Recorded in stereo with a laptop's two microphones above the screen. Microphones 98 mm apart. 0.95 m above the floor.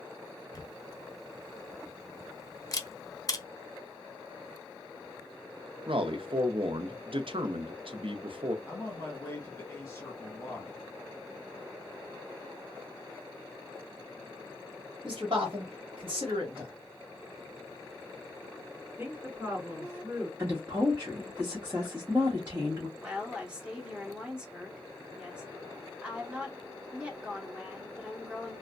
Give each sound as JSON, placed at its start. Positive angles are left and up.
{"t": 0.5, "sound": "a camera shutter", "side_deg": 40, "distance_m": 0.6}
{"t": 5.9, "sound": "a man speaking", "side_deg": -60, "distance_m": 0.6}
{"t": 8.7, "sound": "a man speaking", "side_deg": 30, "distance_m": 1.1}
{"t": 15.0, "sound": "a man speaking", "side_deg": -50, "distance_m": 1.0}
{"t": 19.0, "sound": "a woman speaking", "side_deg": -15, "distance_m": 2.5}
{"t": 20.4, "sound": "a woman speaking", "side_deg": -20, "distance_m": 1.2}
{"t": 23.0, "sound": "a woman speaking", "side_deg": -10, "distance_m": 1.6}